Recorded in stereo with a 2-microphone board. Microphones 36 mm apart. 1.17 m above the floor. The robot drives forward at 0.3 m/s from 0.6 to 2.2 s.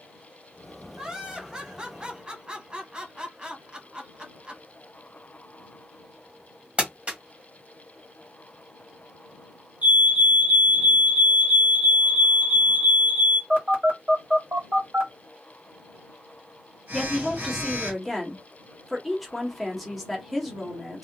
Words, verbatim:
Yet he hoped to see her again, for each one fancies that his romance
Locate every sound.
1.0 s laughter: 20° right (ahead or behind), 1.3 m; by 4.6 s 30° right (ahead or behind), 1.0 m
6.8 s crumpling: 35° right (ahead or behind), 1.4 m
9.8 s a fire alarm: 50° right (ahead or behind), 1.7 m
13.5 s a phone buzzing: 75° right (ahead or behind), 1.5 m
16.9 s a woman speaking: centre (ahead or behind), 1.0 m